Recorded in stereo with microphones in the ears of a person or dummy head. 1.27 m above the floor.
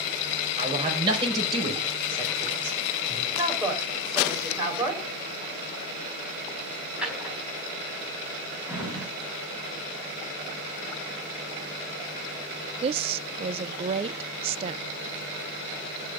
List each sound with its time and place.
0.6 s a man speaking: 30° right (ahead or behind), 5.5 m; by 3.2 s 15° right (ahead or behind), 6 m
3.4 s a woman speaking: 10° right (ahead or behind), 6.5 m
7.0 s a drawer: 5° right (ahead or behind), 5 m
12.8 s a woman speaking: 35° right (ahead or behind), 0.5 m